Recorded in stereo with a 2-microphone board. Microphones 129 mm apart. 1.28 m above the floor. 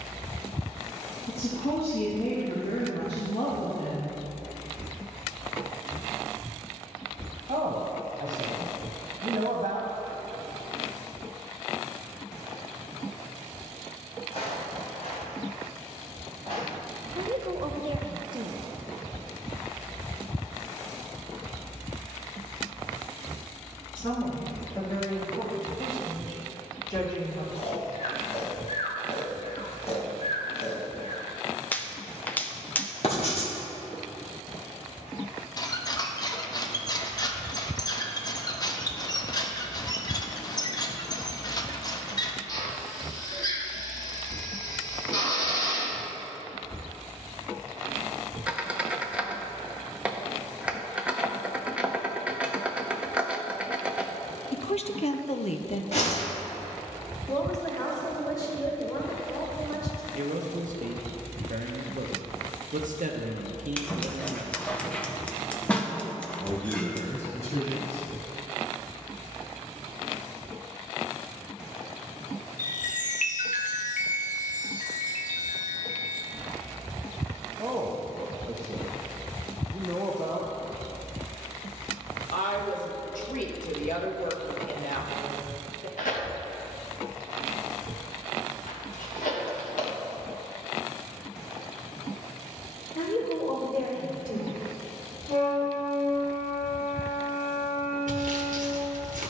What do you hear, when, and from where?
1.3 s a woman speaking: 50° left (ahead or behind), 1.5 m
7.5 s a man speaking: 80° right, 1.1 m
14.2 s footsteps: 50° left (ahead or behind), 2.5 m; by 16.7 s 40° left (ahead or behind), 3.5 m
17.1 s a woman speaking: 35° right (ahead or behind), 0.6 m
23.9 s a woman speaking: 30° left (ahead or behind), 2.5 m
27.6 s snoring: 50° left (ahead or behind), 1.1 m
31.7 s a pop: 15° left (ahead or behind), 0.5 m
33.0 s writing: 55° left (ahead or behind), 1.7 m
35.6 s a squeak: 30° left (ahead or behind), 0.6 m
42.5 s a drill: 30° left (ahead or behind), 1.3 m
48.5 s a squeak: 10° right (ahead or behind), 0.6 m
54.5 s a woman speaking: 55° left (ahead or behind), 0.6 m
55.9 s a whoosh: 60° left (ahead or behind), 1.3 m
57.3 s a woman speaking: 30° left (ahead or behind), 1.7 m
60.1 s a man speaking: 80° right, 0.6 m
63.8 s scissors: 10° left (ahead or behind), 0.7 m
66.4 s a man speaking: 50° left (ahead or behind), 2.5 m
72.6 s a chime: 75° left (ahead or behind), 0.7 m
77.6 s a man speaking: 20° right (ahead or behind), 0.7 m
82.3 s a woman speaking: 85° left, 1.2 m
86.0 s tearing paper: 85° left, 1.3 m
93.0 s a woman speaking: 85° left, 3 m
95.3 s a flute: 55° left (ahead or behind), 2.5 m
98.1 s sawing: 80° right, 1.0 m